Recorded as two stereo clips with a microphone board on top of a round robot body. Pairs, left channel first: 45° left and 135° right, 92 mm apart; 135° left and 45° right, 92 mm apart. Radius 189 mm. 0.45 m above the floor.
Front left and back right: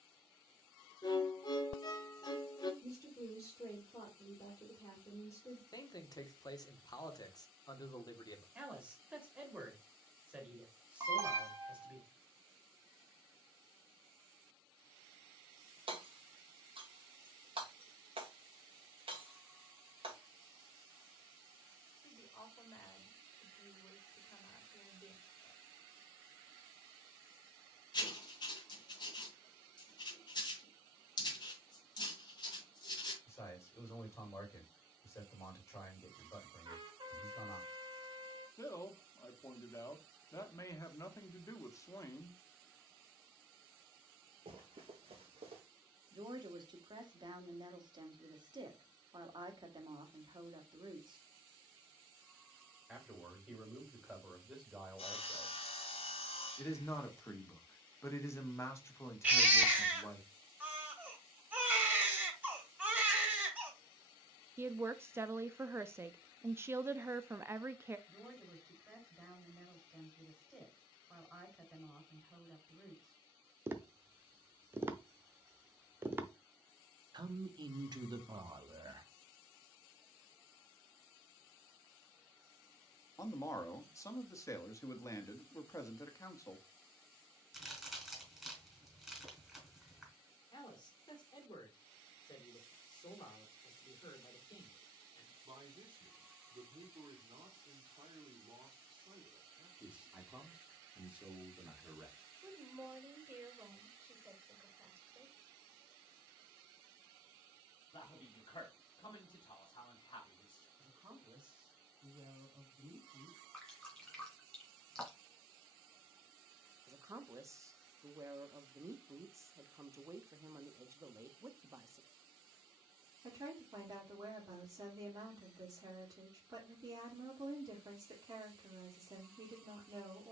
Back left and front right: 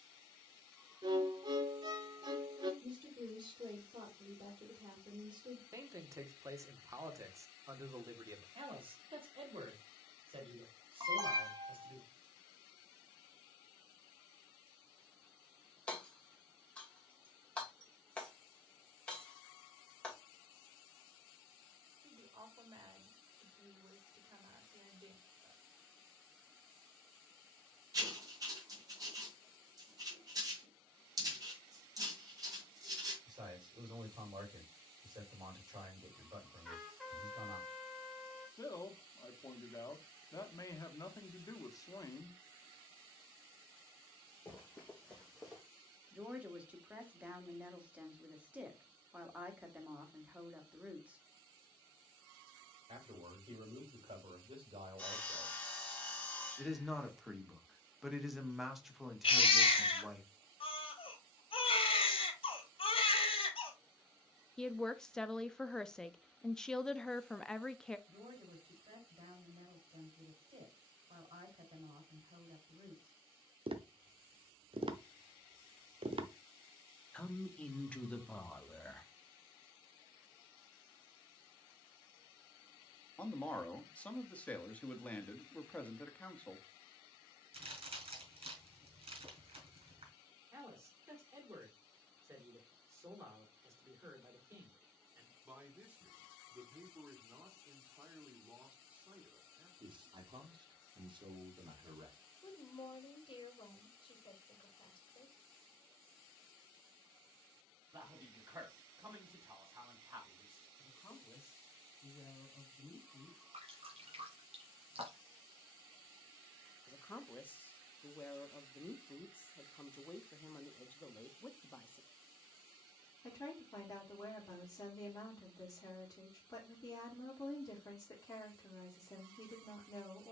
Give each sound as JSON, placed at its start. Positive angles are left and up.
{"t": 1.0, "sound": "a violin", "azimuth_deg": 0, "distance_m": 0.6}
{"t": 2.8, "sound": "a woman speaking", "azimuth_deg": -10, "distance_m": 2.5}
{"t": 5.7, "sound": "a man speaking", "azimuth_deg": 5, "distance_m": 1.3}
{"t": 8.6, "sound": "a man speaking", "azimuth_deg": -60, "distance_m": 2.5}
{"t": 11.0, "sound": "an alarm", "azimuth_deg": -80, "distance_m": 2.0}
{"t": 15.9, "sound": "hammering", "azimuth_deg": -150, "distance_m": 2.5}
{"t": 22.0, "sound": "a woman speaking", "azimuth_deg": -15, "distance_m": 3.0}
{"t": 27.9, "sound": "writing", "azimuth_deg": 5, "distance_m": 1.9}
{"t": 33.3, "sound": "a man speaking", "azimuth_deg": -10, "distance_m": 3.0}
{"t": 36.6, "sound": "a trumpet", "azimuth_deg": -140, "distance_m": 2.0}
{"t": 38.6, "sound": "a man speaking", "azimuth_deg": 90, "distance_m": 1.3}
{"t": 44.5, "sound": "running footsteps", "azimuth_deg": -160, "distance_m": 2.5}
{"t": 46.1, "sound": "a woman speaking", "azimuth_deg": -120, "distance_m": 1.8}
{"t": 52.9, "sound": "a man speaking", "azimuth_deg": -50, "distance_m": 3.0}
{"t": 55.0, "sound": "sawing", "azimuth_deg": 60, "distance_m": 0.8}
{"t": 56.6, "sound": "a man speaking", "azimuth_deg": 40, "distance_m": 1.5}
{"t": 59.2, "sound": "a baby crying", "azimuth_deg": 150, "distance_m": 2.5}
{"t": 64.6, "sound": "a woman speaking", "azimuth_deg": -150, "distance_m": 0.7}
{"t": 68.1, "sound": "a woman speaking", "azimuth_deg": -45, "distance_m": 3.5}
{"t": 73.7, "sound": "tapping", "azimuth_deg": -70, "distance_m": 0.7}
{"t": 77.1, "sound": "a man speaking", "azimuth_deg": -155, "distance_m": 1.3}
{"t": 83.2, "sound": "a man speaking", "azimuth_deg": 70, "distance_m": 1.4}
{"t": 87.5, "sound": "a crack", "azimuth_deg": -45, "distance_m": 3.5}
{"t": 90.5, "sound": "a man speaking", "azimuth_deg": 10, "distance_m": 2.5}
{"t": 95.4, "sound": "a man speaking", "azimuth_deg": -120, "distance_m": 2.5}
{"t": 99.8, "sound": "a man speaking", "azimuth_deg": -60, "distance_m": 2.0}
{"t": 102.4, "sound": "a woman speaking", "azimuth_deg": 160, "distance_m": 2.5}
{"t": 107.9, "sound": "a man speaking", "azimuth_deg": 10, "distance_m": 3.0}
{"t": 110.8, "sound": "a woman speaking", "azimuth_deg": -165, "distance_m": 2.5}
{"t": 113.5, "sound": "dripping", "azimuth_deg": -35, "distance_m": 1.8}
{"t": 116.9, "sound": "a woman speaking", "azimuth_deg": -165, "distance_m": 1.1}
{"t": 123.2, "sound": "a woman speaking", "azimuth_deg": -175, "distance_m": 2.0}